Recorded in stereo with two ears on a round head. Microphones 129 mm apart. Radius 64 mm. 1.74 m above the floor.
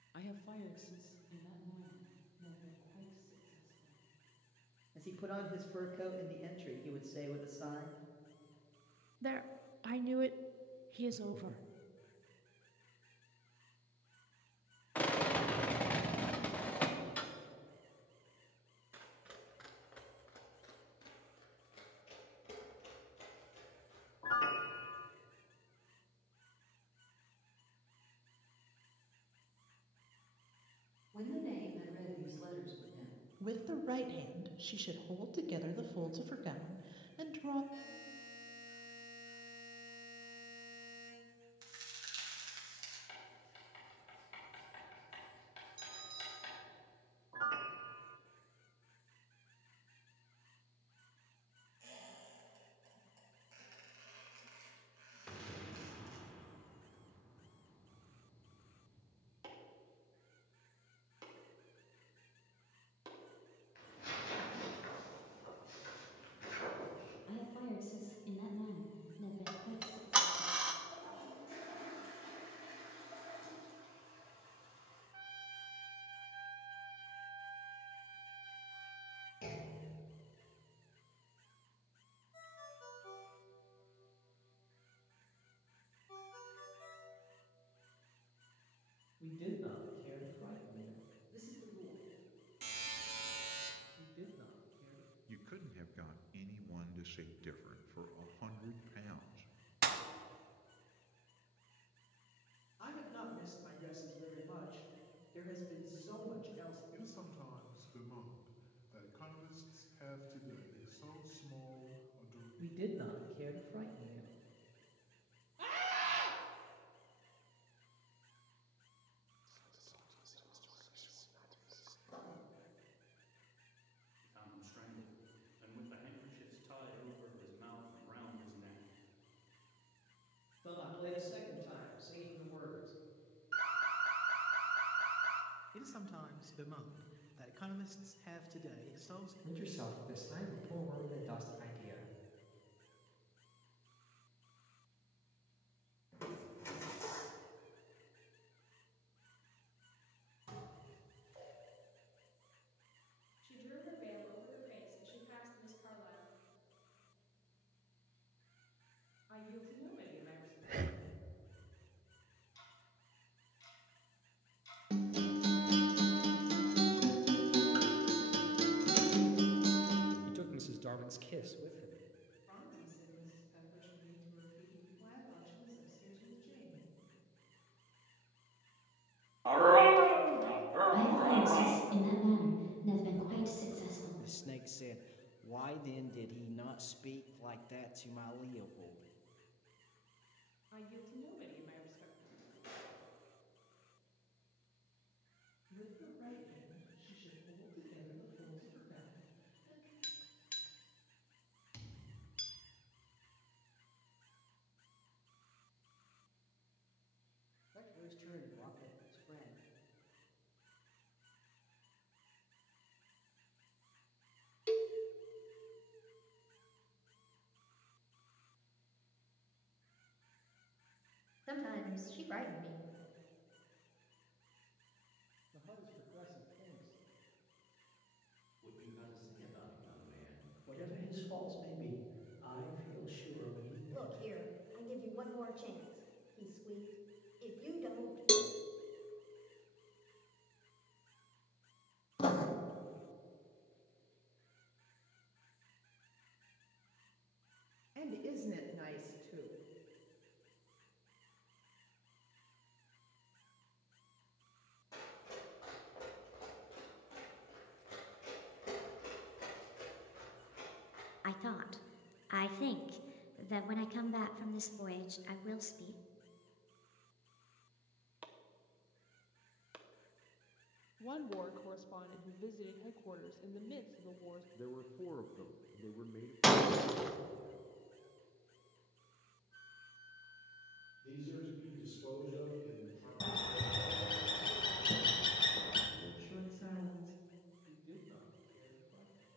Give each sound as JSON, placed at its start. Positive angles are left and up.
{"t": 0.1, "sound": "a woman speaking", "side_deg": 80, "distance_m": 0.5}
{"t": 5.0, "sound": "a man speaking", "side_deg": 0, "distance_m": 0.9}
{"t": 9.2, "sound": "a woman speaking", "side_deg": -75, "distance_m": 0.6}
{"t": 14.9, "sound": "a rattle", "side_deg": 10, "distance_m": 0.9}
{"t": 18.9, "sound": "running footsteps", "side_deg": -15, "distance_m": 1.7}
{"t": 24.2, "sound": "a piano", "side_deg": 30, "distance_m": 0.7}
{"t": 31.1, "sound": "a woman speaking", "side_deg": 15, "distance_m": 5.0}
{"t": 33.4, "sound": "a woman speaking", "side_deg": -30, "distance_m": 0.9}
{"t": 37.7, "sound": "a buzzer", "side_deg": 75, "distance_m": 4.0}
{"t": 41.6, "sound": "a crack", "side_deg": -25, "distance_m": 2.5}
{"t": 43.1, "sound": "writing", "side_deg": 45, "distance_m": 4.5}
{"t": 45.8, "sound": "a bell", "side_deg": -35, "distance_m": 2.0}
{"t": 47.3, "sound": "a piano", "side_deg": -25, "distance_m": 0.6}
{"t": 51.8, "sound": "a squeak", "side_deg": -25, "distance_m": 3.5}
{"t": 55.3, "sound": "an explosion", "side_deg": 5, "distance_m": 1.9}
{"t": 59.4, "sound": "chopping", "side_deg": -25, "distance_m": 2.5}
{"t": 63.8, "sound": "tearing paper", "side_deg": 70, "distance_m": 4.5}
{"t": 67.3, "sound": "a woman speaking", "side_deg": 40, "distance_m": 1.4}
{"t": 69.5, "sound": "ticking", "side_deg": -10, "distance_m": 1.4}
{"t": 70.8, "sound": "a toilet flushing", "side_deg": 40, "distance_m": 5.0}
{"t": 75.1, "sound": "a trumpet", "side_deg": -30, "distance_m": 0.8}
{"t": 79.4, "sound": "a clunk", "side_deg": 65, "distance_m": 2.0}
{"t": 82.3, "sound": "a ringtone", "side_deg": 35, "distance_m": 3.5}
{"t": 89.2, "sound": "a man speaking", "side_deg": 45, "distance_m": 3.5}
{"t": 91.3, "sound": "a man speaking", "side_deg": -20, "distance_m": 4.5}
{"t": 92.6, "sound": "a buzzer", "side_deg": -45, "distance_m": 3.0}
{"t": 94.0, "sound": "a man speaking", "side_deg": -85, "distance_m": 0.9}
{"t": 95.3, "sound": "a man speaking", "side_deg": -80, "distance_m": 0.7}
{"t": 99.8, "sound": "a pop", "side_deg": -70, "distance_m": 0.9}
{"t": 102.8, "sound": "a woman speaking", "side_deg": 45, "distance_m": 3.5}
{"t": 106.9, "sound": "a man speaking", "side_deg": 15, "distance_m": 1.8}
{"t": 112.6, "sound": "a man speaking", "side_deg": -70, "distance_m": 1.1}
{"t": 115.6, "sound": "a scream", "side_deg": -55, "distance_m": 1.2}
{"t": 119.5, "sound": "whispering", "side_deg": -25, "distance_m": 0.6}
{"t": 122.1, "sound": "writing", "side_deg": 30, "distance_m": 2.5}
{"t": 124.2, "sound": "a man speaking", "side_deg": -25, "distance_m": 3.5}
{"t": 130.6, "sound": "a man speaking", "side_deg": 45, "distance_m": 3.0}
{"t": 133.5, "sound": "an alarm", "side_deg": -75, "distance_m": 1.4}
{"t": 135.7, "sound": "a man speaking", "side_deg": 0, "distance_m": 1.1}
{"t": 139.4, "sound": "a man speaking", "side_deg": -5, "distance_m": 1.9}
{"t": 146.1, "sound": "crushing", "side_deg": 15, "distance_m": 1.5}
{"t": 150.5, "sound": "dishes clattering", "side_deg": -35, "distance_m": 4.5}
{"t": 153.4, "sound": "a woman speaking", "side_deg": 50, "distance_m": 2.5}
{"t": 159.3, "sound": "a woman speaking", "side_deg": 80, "distance_m": 4.0}
{"t": 160.6, "sound": "breathing", "side_deg": -55, "distance_m": 0.6}
{"t": 162.6, "sound": "ticking", "side_deg": 25, "distance_m": 2.0}
{"t": 164.9, "sound": "a guitar", "side_deg": -40, "distance_m": 1.0}
{"t": 170.3, "sound": "a man speaking", "side_deg": -50, "distance_m": 0.8}
{"t": 172.5, "sound": "a woman speaking", "side_deg": 50, "distance_m": 4.0}
{"t": 179.4, "sound": "a dog barking", "side_deg": -25, "distance_m": 1.4}
{"t": 180.9, "sound": "a woman speaking", "side_deg": 50, "distance_m": 3.5}
{"t": 184.2, "sound": "a man speaking", "side_deg": 45, "distance_m": 0.6}
{"t": 190.7, "sound": "a woman speaking", "side_deg": 55, "distance_m": 1.9}
{"t": 192.2, "sound": "a drawer", "side_deg": 75, "distance_m": 3.5}
{"t": 195.7, "sound": "a woman speaking", "side_deg": 85, "distance_m": 2.5}
{"t": 200.0, "sound": "tapping", "side_deg": 10, "distance_m": 0.7}
{"t": 201.7, "sound": "a thud", "side_deg": 15, "distance_m": 1.2}
{"t": 207.7, "sound": "a man speaking", "side_deg": 30, "distance_m": 1.7}
{"t": 214.7, "sound": "a cowbell", "side_deg": 10, "distance_m": 0.7}
{"t": 221.5, "sound": "a woman speaking", "side_deg": 10, "distance_m": 2.0}
{"t": 225.5, "sound": "a man speaking", "side_deg": -35, "distance_m": 1.3}
{"t": 228.6, "sound": "a man speaking", "side_deg": 60, "distance_m": 3.5}
{"t": 230.7, "sound": "a man speaking", "side_deg": 65, "distance_m": 3.0}
{"t": 233.9, "sound": "a woman speaking", "side_deg": 0, "distance_m": 1.9}
{"t": 238.3, "sound": "a cowbell", "side_deg": 5, "distance_m": 0.5}
{"t": 242.2, "sound": "writing", "side_deg": 35, "distance_m": 1.1}
{"t": 247.9, "sound": "a woman speaking", "side_deg": -65, "distance_m": 1.0}
{"t": 254.9, "sound": "running footsteps", "side_deg": 25, "distance_m": 5.0}
{"t": 261.2, "sound": "a woman speaking", "side_deg": 75, "distance_m": 0.7}
{"t": 268.2, "sound": "chopping", "side_deg": -10, "distance_m": 0.9}
{"t": 271.0, "sound": "a woman speaking", "side_deg": 30, "distance_m": 0.5}
{"t": 274.6, "sound": "a man speaking", "side_deg": 15, "distance_m": 0.5}
{"t": 276.4, "sound": "breaking glass", "side_deg": 0, "distance_m": 1.0}
{"t": 279.5, "sound": "a flute", "side_deg": 25, "distance_m": 3.0}
{"t": 281.0, "sound": "a man speaking", "side_deg": 60, "distance_m": 5.0}
{"t": 283.2, "sound": "a bird", "side_deg": 35, "distance_m": 1.1}
{"t": 286.0, "sound": "a woman speaking", "side_deg": 25, "distance_m": 3.5}
{"t": 287.6, "sound": "a man speaking", "side_deg": -30, "distance_m": 3.0}